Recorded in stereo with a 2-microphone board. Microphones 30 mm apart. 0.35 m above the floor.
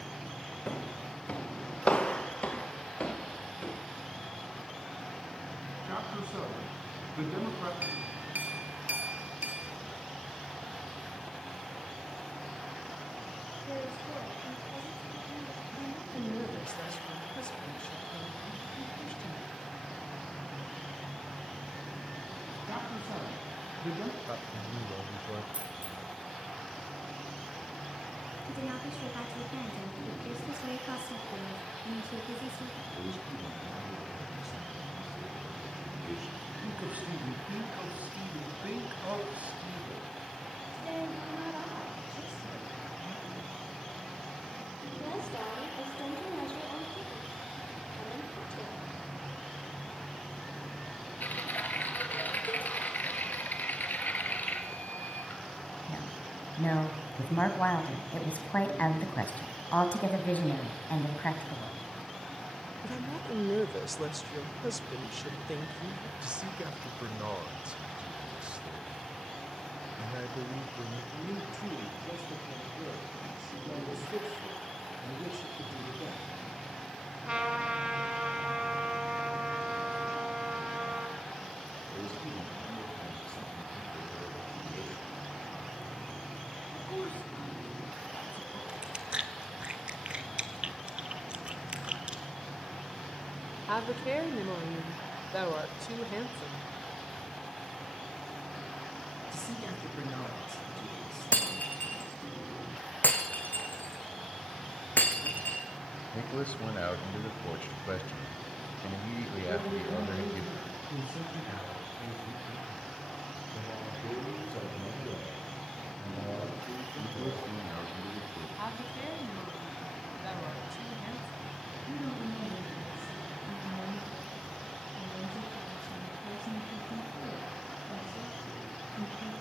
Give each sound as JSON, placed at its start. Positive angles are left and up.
{"t": 0.7, "sound": "footsteps", "side_deg": 50, "distance_m": 1.4}
{"t": 5.8, "sound": "a man speaking", "side_deg": -40, "distance_m": 4.0}
{"t": 7.8, "sound": "a clink", "side_deg": -80, "distance_m": 4.0}
{"t": 13.7, "sound": "a woman speaking", "side_deg": 35, "distance_m": 7.5}
{"t": 15.7, "sound": "a woman speaking", "side_deg": 35, "distance_m": 2.5}
{"t": 22.6, "sound": "a man speaking", "side_deg": -70, "distance_m": 3.0}
{"t": 24.2, "sound": "a man speaking", "side_deg": -40, "distance_m": 1.3}
{"t": 25.5, "sound": "a dropped coin", "side_deg": -45, "distance_m": 2.0}
{"t": 28.5, "sound": "a woman speaking", "side_deg": -30, "distance_m": 3.0}
{"t": 32.9, "sound": "a man speaking", "side_deg": -15, "distance_m": 8.0}
{"t": 36.6, "sound": "a man speaking", "side_deg": -50, "distance_m": 3.0}
{"t": 40.7, "sound": "a woman speaking", "side_deg": -25, "distance_m": 1.9}
{"t": 45.0, "sound": "a woman speaking", "side_deg": 35, "distance_m": 9.0}
{"t": 51.2, "sound": "typing on a keyboard", "side_deg": 80, "distance_m": 3.5}
{"t": 55.9, "sound": "a woman speaking", "side_deg": 60, "distance_m": 2.5}
{"t": 62.8, "sound": "a woman speaking", "side_deg": 5, "distance_m": 0.9}
{"t": 66.2, "sound": "a man speaking", "side_deg": -35, "distance_m": 0.9}
{"t": 71.1, "sound": "a man speaking", "side_deg": -5, "distance_m": 6.5}
{"t": 77.3, "sound": "a trumpet", "side_deg": -35, "distance_m": 4.0}
{"t": 81.9, "sound": "a man speaking", "side_deg": 30, "distance_m": 7.0}
{"t": 86.7, "sound": "a woman speaking", "side_deg": 70, "distance_m": 3.0}
{"t": 88.7, "sound": "chewing", "side_deg": -35, "distance_m": 1.5}
{"t": 93.7, "sound": "a woman speaking", "side_deg": 15, "distance_m": 1.3}
{"t": 99.3, "sound": "a man speaking", "side_deg": 15, "distance_m": 5.0}
{"t": 101.3, "sound": "breaking glass", "side_deg": 85, "distance_m": 3.0}
{"t": 106.1, "sound": "a man speaking", "side_deg": 55, "distance_m": 1.6}
{"t": 109.5, "sound": "a man speaking", "side_deg": -50, "distance_m": 6.0}
{"t": 113.5, "sound": "a man speaking", "side_deg": 55, "distance_m": 6.0}
{"t": 117.0, "sound": "a man speaking", "side_deg": -40, "distance_m": 2.5}
{"t": 118.6, "sound": "a woman speaking", "side_deg": 0, "distance_m": 3.0}
{"t": 121.9, "sound": "a woman speaking", "side_deg": 30, "distance_m": 5.0}